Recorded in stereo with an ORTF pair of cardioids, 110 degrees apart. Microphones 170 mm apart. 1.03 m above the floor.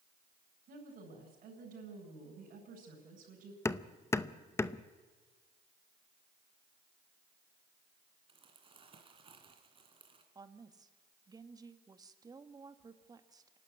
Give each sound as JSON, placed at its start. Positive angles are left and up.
{"t": 0.7, "sound": "a woman speaking", "azimuth_deg": -55, "distance_m": 8.0}
{"t": 3.6, "sound": "hammering", "azimuth_deg": 15, "distance_m": 0.7}
{"t": 8.3, "sound": "crumpling", "azimuth_deg": -30, "distance_m": 3.0}
{"t": 10.3, "sound": "a woman speaking", "azimuth_deg": -20, "distance_m": 1.6}